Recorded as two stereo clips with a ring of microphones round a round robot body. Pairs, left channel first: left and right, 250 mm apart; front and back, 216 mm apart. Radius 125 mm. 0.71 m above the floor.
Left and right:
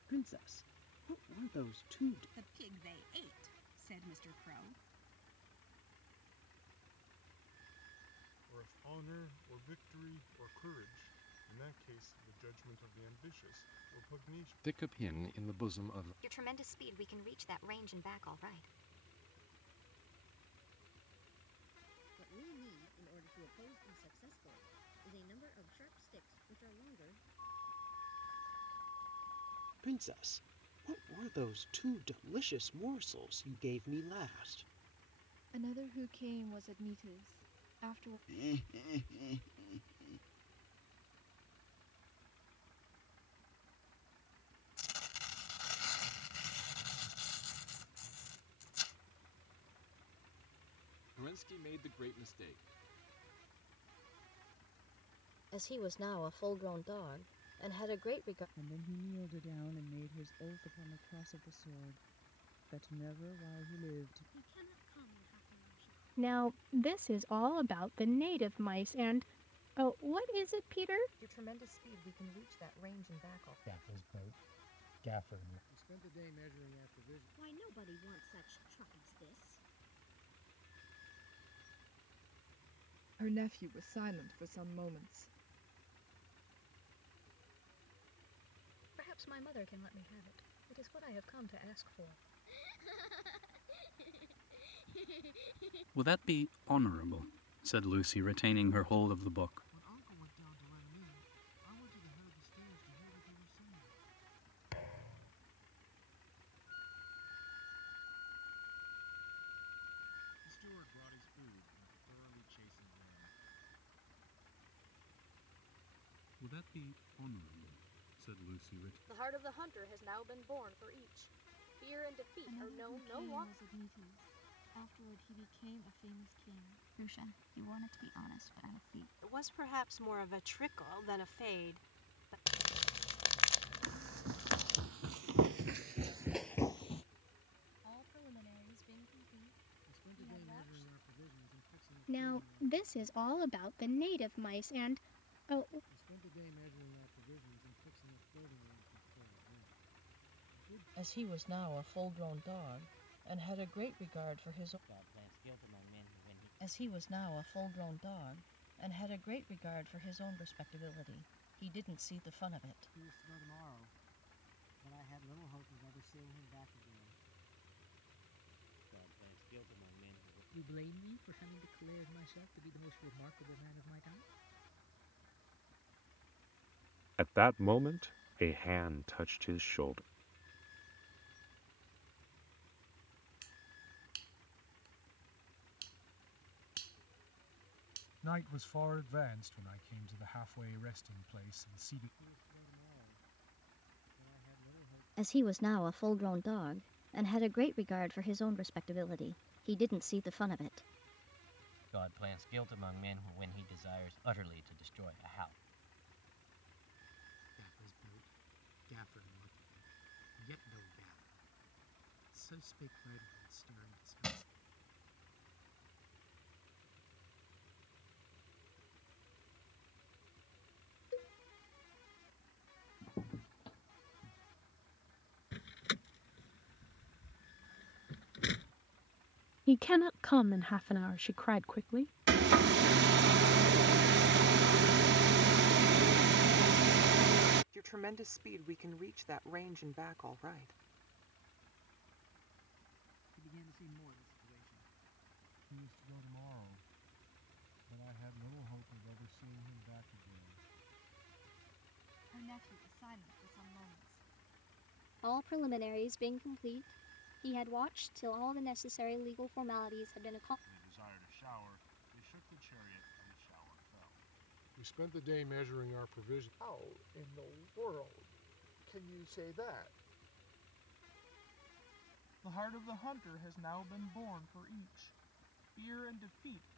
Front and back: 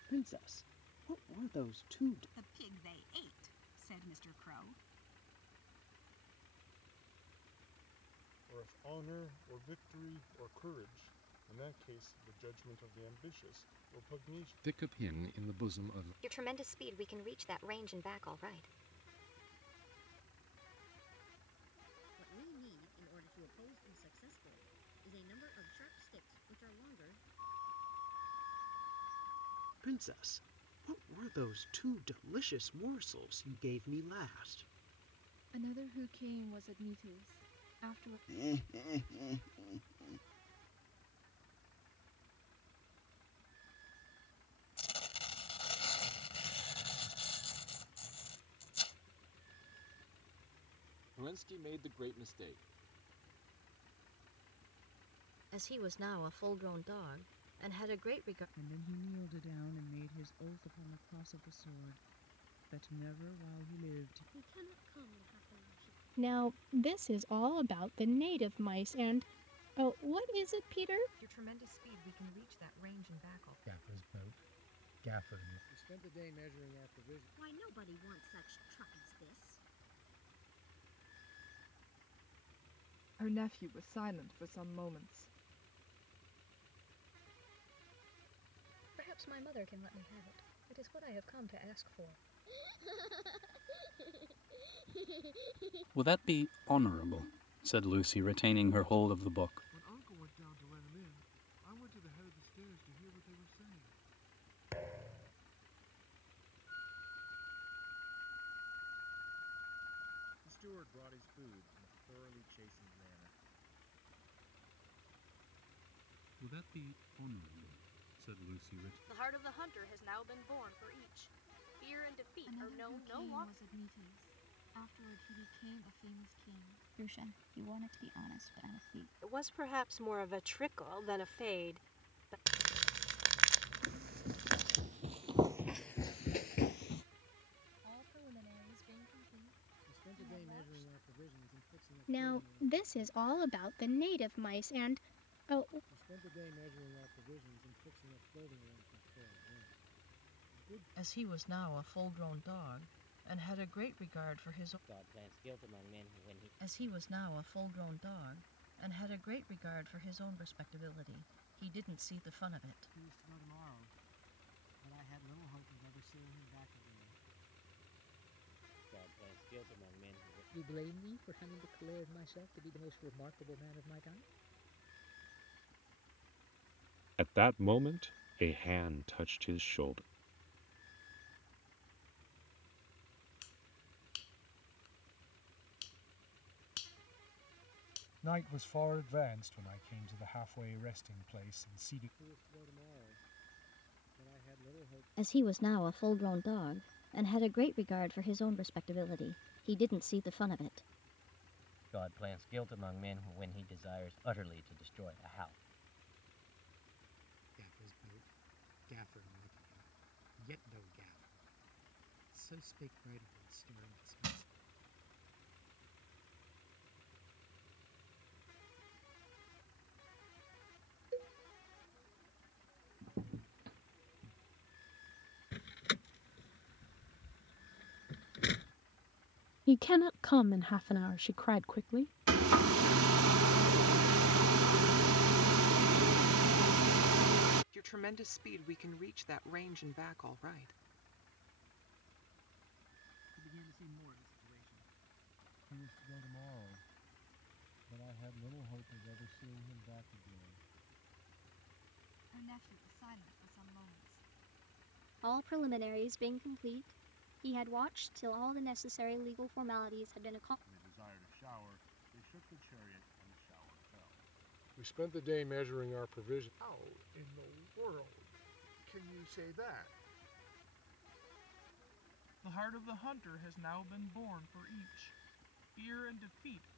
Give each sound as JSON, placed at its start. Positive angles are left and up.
{"t": 0.1, "sound": "a woman speaking", "azimuth_deg": 55}
{"t": 2.4, "sound": "a woman speaking", "azimuth_deg": -35}
{"t": 8.5, "sound": "a man speaking", "azimuth_deg": 65}
{"t": 14.6, "sound": "a man speaking", "azimuth_deg": 175}
{"t": 16.2, "sound": "a woman speaking", "azimuth_deg": 95}
{"t": 22.2, "sound": "a woman speaking", "azimuth_deg": 30}
{"t": 27.4, "sound": "a flute", "azimuth_deg": 20}
{"t": 29.8, "sound": "a woman speaking", "azimuth_deg": -150}
{"t": 35.5, "sound": "a woman speaking", "azimuth_deg": -145}
{"t": 38.3, "sound": "laughter", "azimuth_deg": 75}
{"t": 44.8, "sound": "tearing paper", "azimuth_deg": 65}
{"t": 51.2, "sound": "a man speaking", "azimuth_deg": 115}
{"t": 55.5, "sound": "a woman speaking", "azimuth_deg": 165}
{"t": 58.6, "sound": "a woman speaking", "azimuth_deg": 10}
{"t": 64.3, "sound": "a woman speaking", "azimuth_deg": 110}
{"t": 66.2, "sound": "a woman speaking", "azimuth_deg": -165}
{"t": 71.2, "sound": "a woman speaking", "azimuth_deg": 165}
{"t": 73.7, "sound": "a man speaking", "azimuth_deg": 155}
{"t": 75.7, "sound": "a man speaking", "azimuth_deg": 45}
{"t": 77.4, "sound": "a woman speaking", "azimuth_deg": 25}
{"t": 83.2, "sound": "a woman speaking", "azimuth_deg": -80}
{"t": 89.0, "sound": "a woman speaking", "azimuth_deg": 135}
{"t": 92.5, "sound": "laughter", "azimuth_deg": 110}
{"t": 96.0, "sound": "a man speaking", "azimuth_deg": 65}
{"t": 99.7, "sound": "a man speaking", "azimuth_deg": 80}
{"t": 104.7, "sound": "a thud", "azimuth_deg": 100}
{"t": 106.7, "sound": "a flute", "azimuth_deg": 80}
{"t": 110.5, "sound": "a man speaking", "azimuth_deg": 100}
{"t": 116.4, "sound": "a man speaking", "azimuth_deg": 140}
{"t": 119.1, "sound": "a woman speaking", "azimuth_deg": -15}
{"t": 122.5, "sound": "a woman speaking", "azimuth_deg": 25}
{"t": 127.0, "sound": "a woman speaking", "azimuth_deg": 120}
{"t": 129.2, "sound": "a woman speaking", "azimuth_deg": 95}
{"t": 132.5, "sound": "crumpling", "azimuth_deg": 155}
{"t": 133.8, "sound": "running footsteps", "azimuth_deg": -125}
{"t": 137.8, "sound": "a woman speaking", "azimuth_deg": 140}
{"t": 139.9, "sound": "a man speaking", "azimuth_deg": 55}
{"t": 142.1, "sound": "a woman speaking", "azimuth_deg": 35}
{"t": 145.9, "sound": "a man speaking", "azimuth_deg": 120}
{"t": 151.0, "sound": "a woman speaking", "azimuth_deg": -20}
{"t": 154.9, "sound": "a man speaking", "azimuth_deg": 95}
{"t": 156.6, "sound": "a woman speaking", "azimuth_deg": 155}
{"t": 162.9, "sound": "a man speaking", "azimuth_deg": 10}
{"t": 168.9, "sound": "a man speaking", "azimuth_deg": 55}
{"t": 170.5, "sound": "a man speaking", "azimuth_deg": 70}
{"t": 177.2, "sound": "a man speaking", "azimuth_deg": -160}
{"t": 183.4, "sound": "a finger snap", "azimuth_deg": -35}
{"t": 188.2, "sound": "a man speaking", "azimuth_deg": 55}
{"t": 192.2, "sound": "a man speaking", "azimuth_deg": 85}
{"t": 195.2, "sound": "a woman speaking", "azimuth_deg": -5}
{"t": 201.9, "sound": "a man speaking", "azimuth_deg": -85}
{"t": 207.6, "sound": "a man speaking", "azimuth_deg": 130}
{"t": 214.2, "sound": "crushing", "azimuth_deg": 175}
{"t": 221.1, "sound": "a cowbell", "azimuth_deg": 135}
{"t": 223.0, "sound": "a crack", "azimuth_deg": 155}
{"t": 225.5, "sound": "a door slam", "azimuth_deg": 40}
{"t": 229.7, "sound": "a woman speaking", "azimuth_deg": 10}
{"t": 232.3, "sound": "a hair dryer", "azimuth_deg": -140}
{"t": 237.7, "sound": "a woman speaking", "azimuth_deg": -10}
{"t": 243.4, "sound": "a man speaking", "azimuth_deg": 150}
{"t": 245.7, "sound": "a man speaking", "azimuth_deg": -70}
{"t": 252.3, "sound": "a woman speaking", "azimuth_deg": 5}
{"t": 255.2, "sound": "a woman speaking", "azimuth_deg": 150}
{"t": 260.7, "sound": "a man speaking", "azimuth_deg": -100}
{"t": 264.8, "sound": "a man speaking", "azimuth_deg": 85}
{"t": 266.6, "sound": "a man speaking", "azimuth_deg": 165}
{"t": 272.4, "sound": "a woman speaking", "azimuth_deg": 15}